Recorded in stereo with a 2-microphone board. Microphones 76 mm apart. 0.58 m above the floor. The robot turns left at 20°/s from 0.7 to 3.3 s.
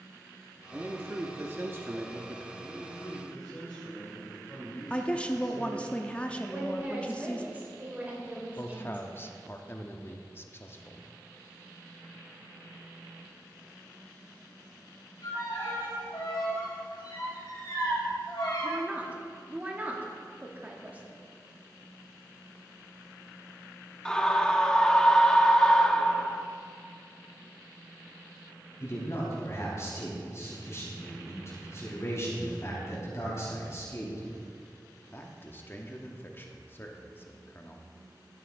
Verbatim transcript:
improve this instrument will be improve this instrument will become I guess she useful. won't want to sling hash anymore when she sees. Both halves are eminently successful. You are not. You are not, Hook cried hoarsely. He did not perhaps take sufficiently into consideration the fact that the dark side escaped. Fact is stranger than fiction, certainly, said the colonel.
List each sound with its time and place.
0.7 s a man speaking: 60° right, 0.7 m; by 2.5 s 95° right, 0.7 m
2.6 s a man speaking: 10° left (ahead or behind), 3 m; by 5.9 s 20° left (ahead or behind), 3 m
4.9 s a woman speaking: 15° left (ahead or behind), 0.6 m
6.5 s a woman speaking: 20° right (ahead or behind), 2.5 m
8.6 s a man speaking: 30° left (ahead or behind), 0.7 m
15.2 s a violin: 80° left, 4 m
18.6 s a woman speaking: 20° right (ahead or behind), 1.1 m
24.1 s a scream: 10° left (ahead or behind), 0.6 m
28.8 s a man speaking: 40° left (ahead or behind), 4 m
35.1 s a man speaking: 30° left (ahead or behind), 0.9 m